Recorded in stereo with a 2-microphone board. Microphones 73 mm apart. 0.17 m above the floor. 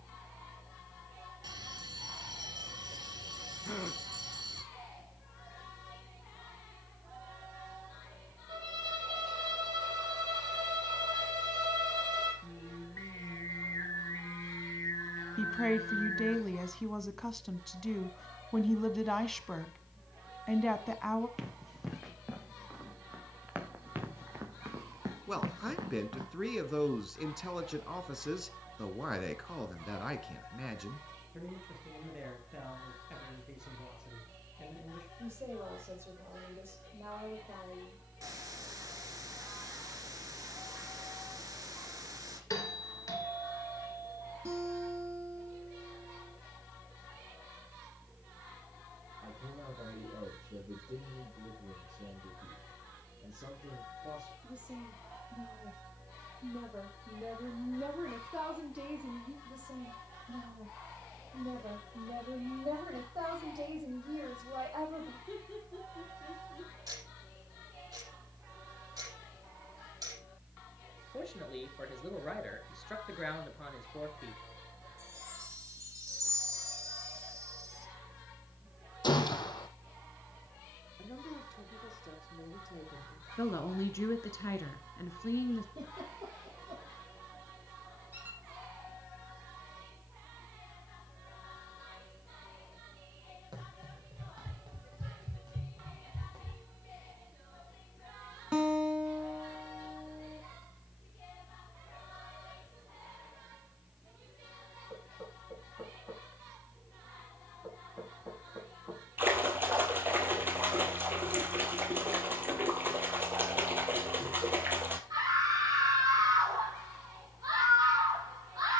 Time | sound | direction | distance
1.4 | a bell | 75° right (ahead or behind) | 1.0 m
3.6 | a gasp | 25° left (ahead or behind) | 0.9 m
8.5 | a violin | 80° right | 3.5 m
12.4 | singing | 50° left (ahead or behind) | 2.5 m
15.4 | a woman speaking | 5° left (ahead or behind) | 1.0 m
21.4 | running footsteps | centre (ahead or behind) | 3.5 m
25.3 | a man speaking | 5° right (ahead or behind) | 1.4 m
31.3 | a man speaking | 10° right (ahead or behind) | 3.5 m
35.2 | a woman speaking | 35° right (ahead or behind) | 6.5 m
38.2 | a hiss | 50° right (ahead or behind) | 3 m
42.5 | a doorbell | 50° left (ahead or behind) | 3.5 m
44.5 | a guitar | 40° right (ahead or behind) | 7.5 m
49.2 | a man speaking | 55° right (ahead or behind) | 5 m
54.4 | a woman speaking | 15° right (ahead or behind) | 4.5 m
59.5 | a woman speaking | 75° right (ahead or behind) | 6.5 m
65.3 | laughter | 10° left (ahead or behind) | 3.5 m
66.9 | ticking | 60° right (ahead or behind) | 5.5 m
71.1 | a man speaking | 5° left (ahead or behind) | 3 m
75.0 | a chime | 45° right (ahead or behind) | 7.5 m
79.0 | a gunshot | 85° left | 1.3 m
81.0 | a woman speaking | 55° left (ahead or behind) | 2.5 m
83.4 | a woman speaking | 40° left (ahead or behind) | 1.8 m
85.8 | a giggle | 80° right | 5.5 m
88.1 | a squeak | 25° right (ahead or behind) | 4 m
93.5 | running footsteps | 75° right (ahead or behind) | 5.5 m
98.5 | a guitar | 15° right (ahead or behind) | 1.4 m
104.9 | knocking | 25° right (ahead or behind) | 5.5 m
109.2 | a splash | 30° right (ahead or behind) | 1.3 m
115.1 | a scream | 55° right (ahead or behind) | 7 m